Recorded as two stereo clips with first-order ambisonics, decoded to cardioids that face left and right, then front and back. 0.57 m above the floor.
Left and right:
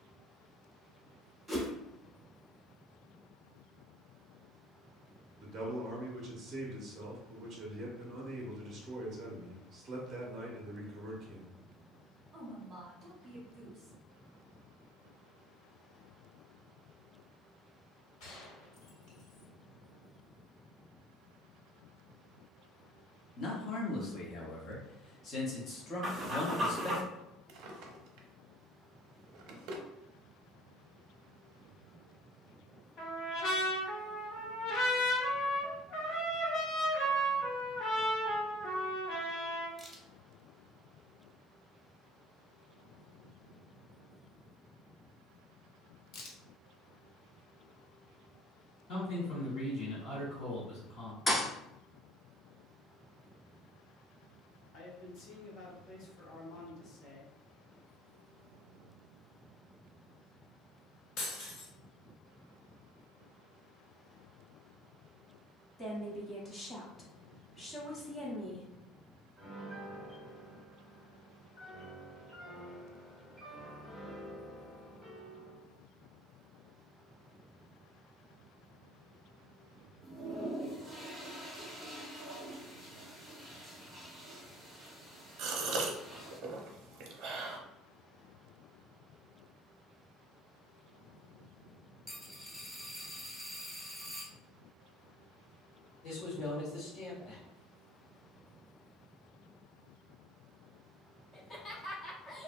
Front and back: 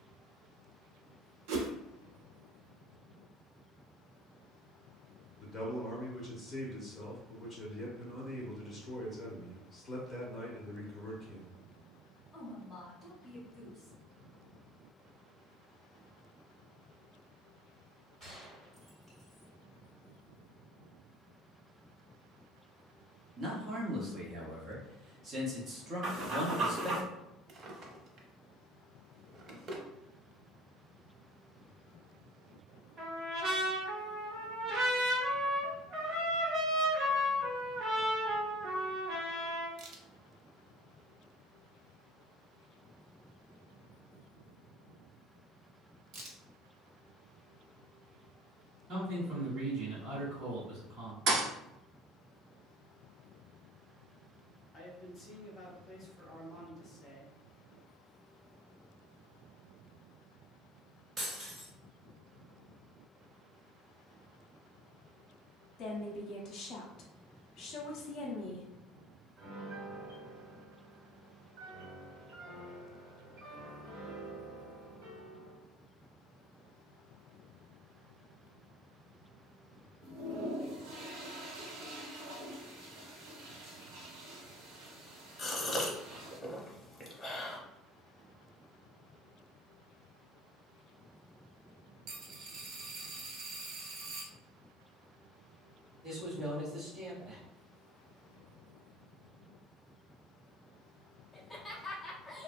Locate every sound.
1.5 s a whoosh: 175° left, 0.7 m
5.4 s a man speaking: 60° right, 0.6 m
12.3 s a woman speaking: 60° right, 1.2 m
18.2 s a gunshot: 110° left, 1.7 m
23.4 s a man speaking: 125° left, 0.8 m
26.0 s breathing: 140° right, 0.9 m
27.5 s a drawer: 120° right, 0.5 m
33.0 s a trumpet: 130° left, 0.9 m
39.8 s a crack: 175° right, 0.6 m
46.1 s a crack: 125° left, 0.8 m
48.9 s a man speaking: 130° left, 1.6 m
51.3 s a thud: 165° left, 0.6 m
54.7 s a man speaking: 65° left, 0.9 m
61.2 s breaking glass: 115° left, 1.8 m
65.8 s a woman speaking: 15° left, 0.8 m
69.4 s a piano: 175° left, 1.1 m
80.0 s a toilet flushing: 165° right, 1.0 m
85.4 s a gasp: 75° right, 0.5 m
92.1 s a dropped coin: 170° left, 0.7 m
96.0 s a man speaking: 120° left, 1.5 m
101.3 s laughter: 90° left, 0.6 m